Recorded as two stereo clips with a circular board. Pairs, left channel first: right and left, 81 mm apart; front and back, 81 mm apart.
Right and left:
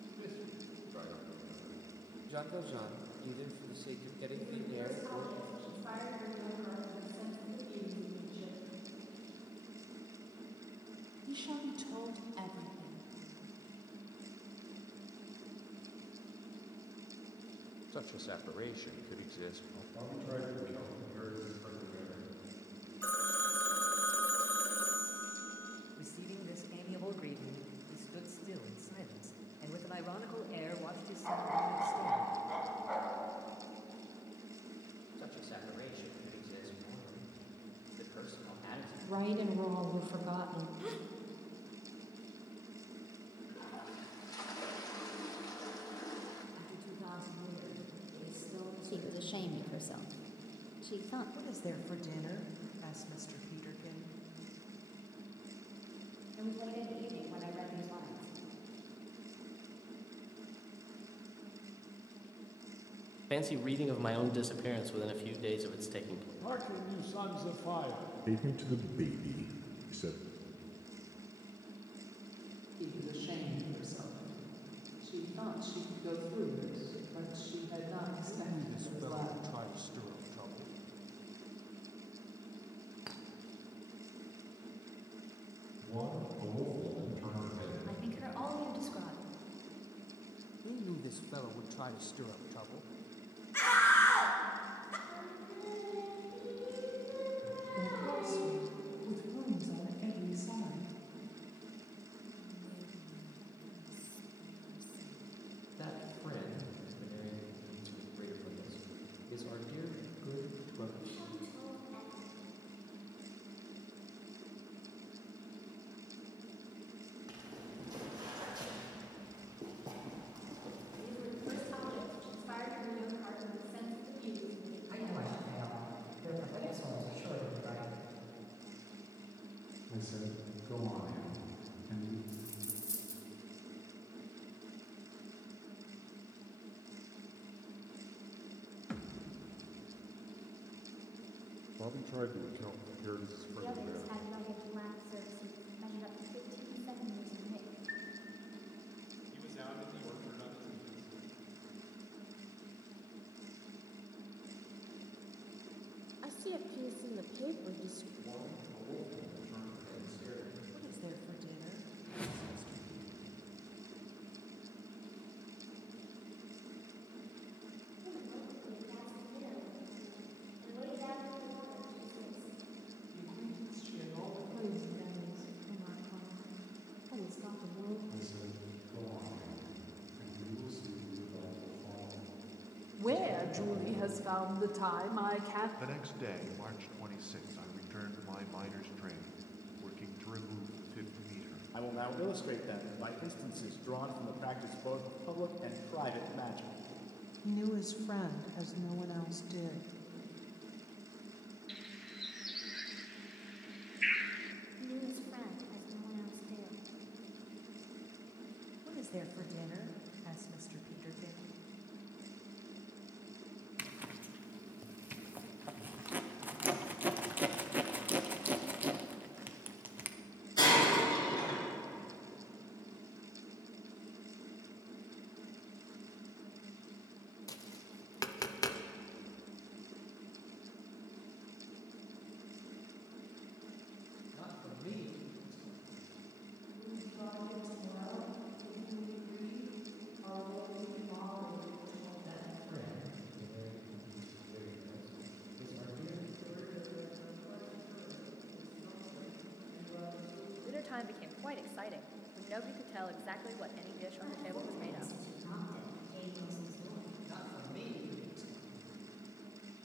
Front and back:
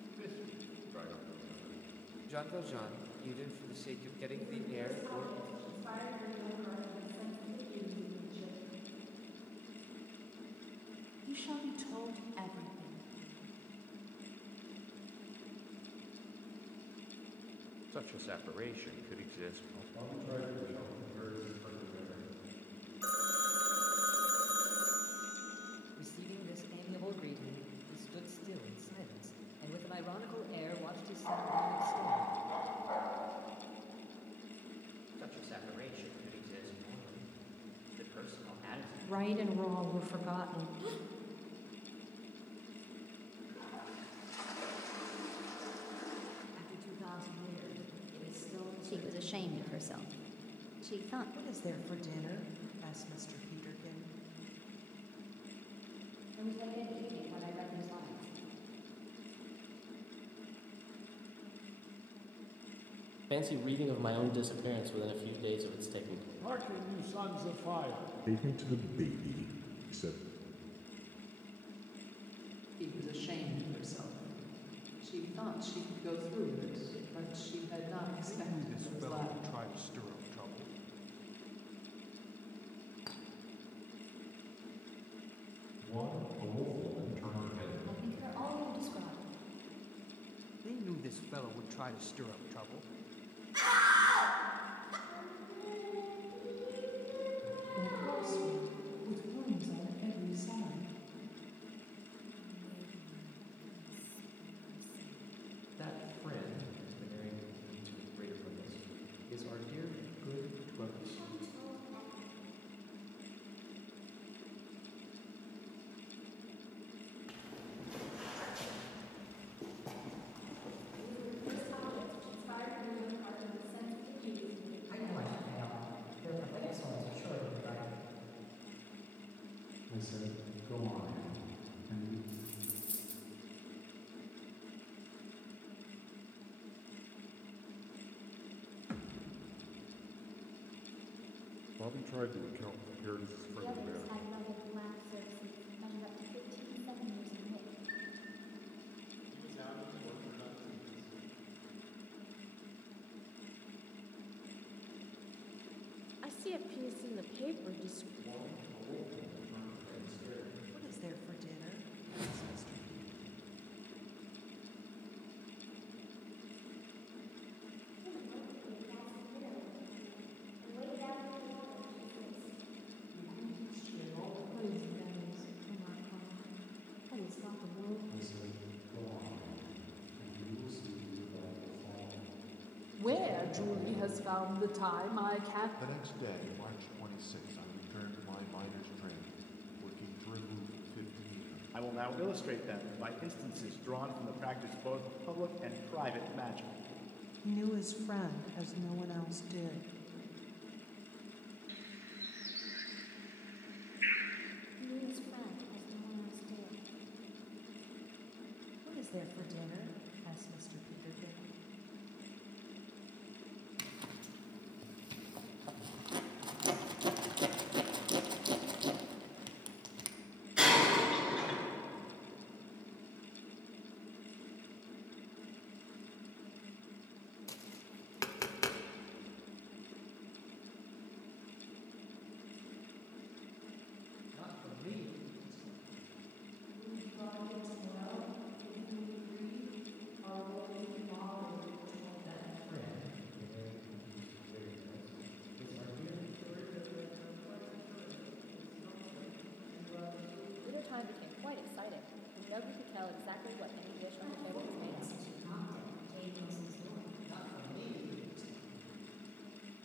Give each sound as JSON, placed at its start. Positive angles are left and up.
{"t": 0.1, "sound": "a man speaking", "azimuth_deg": 110, "distance_m": 2.5}
{"t": 2.3, "sound": "a man speaking", "azimuth_deg": 85, "distance_m": 1.0}
{"t": 4.3, "sound": "a woman speaking", "azimuth_deg": 155, "distance_m": 5.0}
{"t": 11.3, "sound": "a woman speaking", "azimuth_deg": 115, "distance_m": 1.1}
{"t": 17.9, "sound": "a man speaking", "azimuth_deg": -115, "distance_m": 0.6}
{"t": 19.9, "sound": "a man speaking", "azimuth_deg": 165, "distance_m": 5.5}
{"t": 23.0, "sound": "a phone ringing", "azimuth_deg": -145, "distance_m": 0.7}
{"t": 26.0, "sound": "a man speaking", "azimuth_deg": -35, "distance_m": 0.9}
{"t": 31.2, "sound": "a dog barking", "azimuth_deg": 5, "distance_m": 3.0}
{"t": 35.2, "sound": "a man speaking", "azimuth_deg": -115, "distance_m": 1.7}
{"t": 39.0, "sound": "a woman speaking", "azimuth_deg": 95, "distance_m": 1.0}
{"t": 40.8, "sound": "a gasp", "azimuth_deg": 170, "distance_m": 0.9}
{"t": 43.5, "sound": "a toilet flushing", "azimuth_deg": -50, "distance_m": 1.1}
{"t": 46.5, "sound": "a woman speaking", "azimuth_deg": 100, "distance_m": 2.0}
{"t": 48.9, "sound": "a woman speaking", "azimuth_deg": -100, "distance_m": 0.7}
{"t": 51.4, "sound": "a woman speaking", "azimuth_deg": -45, "distance_m": 1.2}
{"t": 56.4, "sound": "a woman speaking", "azimuth_deg": 155, "distance_m": 1.9}
{"t": 63.3, "sound": "a man speaking", "azimuth_deg": -175, "distance_m": 0.8}
{"t": 66.4, "sound": "a man speaking", "azimuth_deg": -125, "distance_m": 1.0}
{"t": 68.3, "sound": "a man speaking", "azimuth_deg": 140, "distance_m": 0.6}
{"t": 72.8, "sound": "a woman speaking", "azimuth_deg": 90, "distance_m": 4.5}
{"t": 78.3, "sound": "a man speaking", "azimuth_deg": 105, "distance_m": 0.8}
{"t": 83.1, "sound": "a clink", "azimuth_deg": 15, "distance_m": 0.9}
{"t": 85.8, "sound": "a man speaking", "azimuth_deg": 75, "distance_m": 4.5}
{"t": 87.9, "sound": "a woman speaking", "azimuth_deg": -170, "distance_m": 2.0}
{"t": 90.6, "sound": "a man speaking", "azimuth_deg": -75, "distance_m": 0.6}
{"t": 93.5, "sound": "a scream", "azimuth_deg": -150, "distance_m": 1.7}
{"t": 95.1, "sound": "singing", "azimuth_deg": -20, "distance_m": 4.5}
{"t": 97.8, "sound": "a woman speaking", "azimuth_deg": -40, "distance_m": 1.4}
{"t": 102.3, "sound": "whispering", "azimuth_deg": -110, "distance_m": 0.7}
{"t": 105.8, "sound": "a man speaking", "azimuth_deg": -55, "distance_m": 1.7}
{"t": 111.0, "sound": "a woman speaking", "azimuth_deg": -155, "distance_m": 5.5}
{"t": 117.3, "sound": "footsteps", "azimuth_deg": 115, "distance_m": 3.0}
{"t": 121.0, "sound": "a woman speaking", "azimuth_deg": -10, "distance_m": 5.5}
{"t": 124.9, "sound": "a man speaking", "azimuth_deg": 50, "distance_m": 5.5}
{"t": 129.9, "sound": "a man speaking", "azimuth_deg": -30, "distance_m": 1.5}
{"t": 132.3, "sound": "a dropped coin", "azimuth_deg": -65, "distance_m": 1.6}
{"t": 138.9, "sound": "a thud", "azimuth_deg": -155, "distance_m": 0.9}
{"t": 141.8, "sound": "a man speaking", "azimuth_deg": 120, "distance_m": 0.6}
{"t": 143.6, "sound": "a woman speaking", "azimuth_deg": 145, "distance_m": 1.5}
{"t": 147.9, "sound": "a chime", "azimuth_deg": 160, "distance_m": 1.6}
{"t": 149.3, "sound": "a man speaking", "azimuth_deg": -5, "distance_m": 2.5}
{"t": 156.2, "sound": "a woman speaking", "azimuth_deg": 100, "distance_m": 0.6}
{"t": 158.2, "sound": "a man speaking", "azimuth_deg": -175, "distance_m": 5.0}
{"t": 160.7, "sound": "a woman speaking", "azimuth_deg": 85, "distance_m": 1.2}
{"t": 162.0, "sound": "a whoosh", "azimuth_deg": -160, "distance_m": 1.7}
{"t": 168.0, "sound": "a woman speaking", "azimuth_deg": 55, "distance_m": 3.0}
{"t": 173.1, "sound": "a woman speaking", "azimuth_deg": -5, "distance_m": 6.0}
{"t": 174.5, "sound": "a woman speaking", "azimuth_deg": 45, "distance_m": 1.2}
{"t": 178.1, "sound": "a man speaking", "azimuth_deg": 15, "distance_m": 4.0}
{"t": 183.0, "sound": "a woman speaking", "azimuth_deg": 140, "distance_m": 0.8}
{"t": 185.8, "sound": "a man speaking", "azimuth_deg": 15, "distance_m": 0.9}
{"t": 191.7, "sound": "a man speaking", "azimuth_deg": -105, "distance_m": 1.0}
{"t": 197.4, "sound": "a woman speaking", "azimuth_deg": -50, "distance_m": 0.8}
{"t": 201.7, "sound": "a bird", "azimuth_deg": 175, "distance_m": 0.6}
{"t": 204.8, "sound": "a woman speaking", "azimuth_deg": 20, "distance_m": 1.3}
{"t": 208.8, "sound": "a woman speaking", "azimuth_deg": 150, "distance_m": 0.7}
{"t": 213.8, "sound": "a zipper", "azimuth_deg": 160, "distance_m": 0.6}
{"t": 220.6, "sound": "breaking glass", "azimuth_deg": -100, "distance_m": 3.0}
{"t": 227.5, "sound": "tapping", "azimuth_deg": -45, "distance_m": 0.6}
{"t": 234.3, "sound": "a man speaking", "azimuth_deg": -130, "distance_m": 1.7}
{"t": 236.8, "sound": "a woman speaking", "azimuth_deg": -45, "distance_m": 3.5}
{"t": 242.2, "sound": "a man speaking", "azimuth_deg": 55, "distance_m": 3.5}
{"t": 246.4, "sound": "a woman speaking", "azimuth_deg": -70, "distance_m": 6.0}
{"t": 250.7, "sound": "a woman speaking", "azimuth_deg": 175, "distance_m": 0.7}
{"t": 254.2, "sound": "a woman speaking", "azimuth_deg": -140, "distance_m": 4.5}
{"t": 257.3, "sound": "a man speaking", "azimuth_deg": 5, "distance_m": 5.5}